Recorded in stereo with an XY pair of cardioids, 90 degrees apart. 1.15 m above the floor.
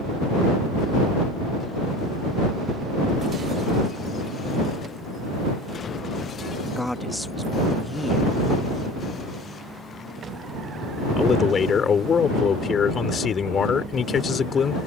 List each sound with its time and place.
6.6 s a man speaking: 5° left
11.2 s a man speaking: 50° left